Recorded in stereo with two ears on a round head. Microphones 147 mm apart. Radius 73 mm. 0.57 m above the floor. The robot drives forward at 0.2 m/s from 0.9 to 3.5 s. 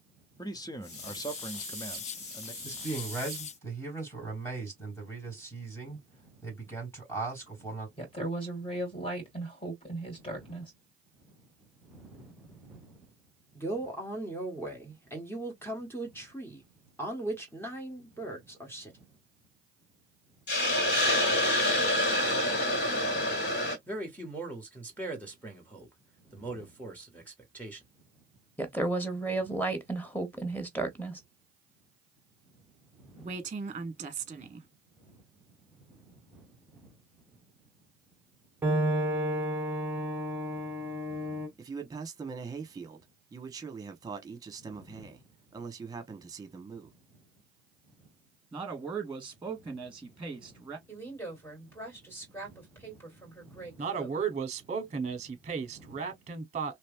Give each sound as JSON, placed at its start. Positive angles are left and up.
{"t": 0.4, "sound": "a man speaking", "side_deg": 25, "distance_m": 0.6}
{"t": 2.6, "sound": "a man speaking", "side_deg": 15, "distance_m": 2.5}
{"t": 8.0, "sound": "a woman speaking", "side_deg": 35, "distance_m": 2.0}
{"t": 13.6, "sound": "a man speaking", "side_deg": 15, "distance_m": 1.3}
{"t": 20.5, "sound": "a hiss", "side_deg": 70, "distance_m": 1.2}
{"t": 23.9, "sound": "a man speaking", "side_deg": 10, "distance_m": 1.4}
{"t": 28.6, "sound": "a woman speaking", "side_deg": 10, "distance_m": 0.7}
{"t": 33.2, "sound": "a woman speaking", "side_deg": -30, "distance_m": 0.8}
{"t": 38.6, "sound": "a piano", "side_deg": -10, "distance_m": 1.1}
{"t": 41.6, "sound": "a man speaking", "side_deg": -20, "distance_m": 0.8}
{"t": 48.5, "sound": "a man speaking", "side_deg": -5, "distance_m": 1.1}
{"t": 50.9, "sound": "a woman speaking", "side_deg": 15, "distance_m": 2.5}
{"t": 53.8, "sound": "a man speaking", "side_deg": -40, "distance_m": 1.0}